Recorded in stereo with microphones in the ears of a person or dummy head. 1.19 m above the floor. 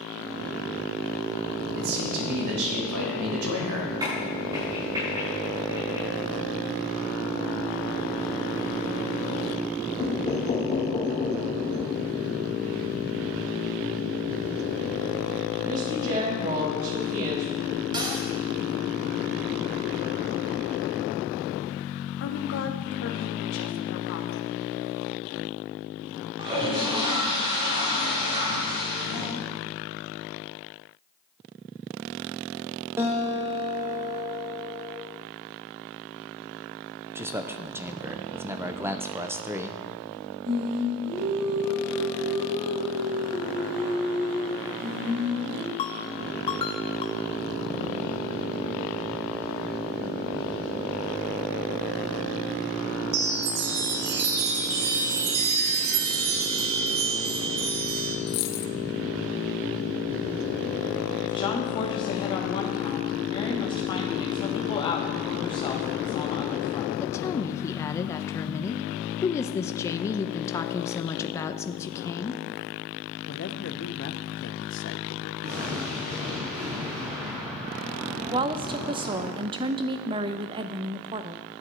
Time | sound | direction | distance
1.7 | a man speaking | 75° right (ahead or behind) | 7 m
4.0 | a crack | 20° right (ahead or behind) | 6 m
10.0 | knocking | 20° left (ahead or behind) | 1.5 m
15.7 | a woman speaking | 40° right (ahead or behind) | 6 m
17.9 | a cupboard door | 20° right (ahead or behind) | 1.9 m
22.2 | a woman speaking | 60° left (ahead or behind) | 2.5 m
26.4 | a toilet flushing | 30° right (ahead or behind) | 4 m
33.0 | a guitar | 20° right (ahead or behind) | 1.8 m
37.1 | a man speaking | 15° right (ahead or behind) | 0.7 m
40.5 | singing | 85° right | 3.5 m
45.8 | a ringtone | 20° left (ahead or behind) | 0.9 m
53.1 | a chime | 50° right (ahead or behind) | 0.9 m
58.3 | a dropped coin | 55° left (ahead or behind) | 0.7 m
61.2 | a woman speaking | 20° left (ahead or behind) | 2.5 m
67.0 | a woman speaking | 25° left (ahead or behind) | 0.9 m
73.3 | a man speaking | 55° left (ahead or behind) | 1.0 m
75.4 | an explosion | 75° right (ahead or behind) | 5.5 m
78.3 | a woman speaking | 30° right (ahead or behind) | 0.6 m